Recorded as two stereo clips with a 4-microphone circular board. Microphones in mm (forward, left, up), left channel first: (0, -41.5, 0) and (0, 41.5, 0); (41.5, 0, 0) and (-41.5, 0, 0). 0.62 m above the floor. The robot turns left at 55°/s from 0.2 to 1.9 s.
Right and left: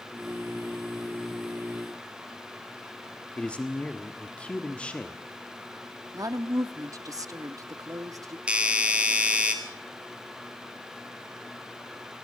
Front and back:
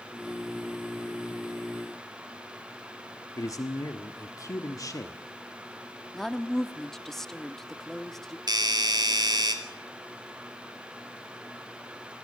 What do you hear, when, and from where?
3.4 s a man speaking: 20° right, 1.4 m
6.1 s a woman speaking: 85° left, 1.1 m
8.5 s a doorbell: 165° left, 3 m